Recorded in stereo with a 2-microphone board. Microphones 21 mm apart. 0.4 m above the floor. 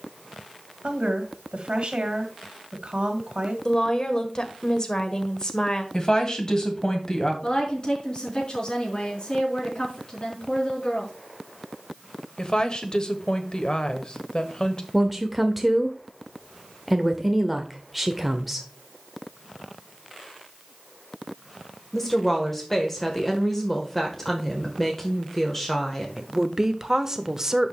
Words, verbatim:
Hunger, the fresh air, the calm, quiet. The lawyer looked up from his writing and smiled. If I should disappoint the up. Well, I can take them some victuals anyway and say a word of comfort to them poor little girl. If I should disappoint the eyes that hunt. Won't you come too? And with any luck, she comes. Mister Waller's face had the unreasonable effect on him of making him feel shy. It would be possible, certainly.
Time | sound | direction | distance
0.8 | a woman speaking | 60° right (ahead or behind) | 2.5 m
3.6 | a woman speaking | 35° left (ahead or behind) | 1.5 m
5.9 | a woman speaking | 35° left (ahead or behind) | 2 m
7.4 | a woman speaking | 40° left (ahead or behind) | 4.5 m
12.4 | a woman speaking | 40° left (ahead or behind) | 1.3 m
14.9 | a woman speaking | 5° right (ahead or behind) | 0.9 m
21.9 | a woman speaking | 15° left (ahead or behind) | 1.4 m
26.2 | a woman speaking | 20° right (ahead or behind) | 1.0 m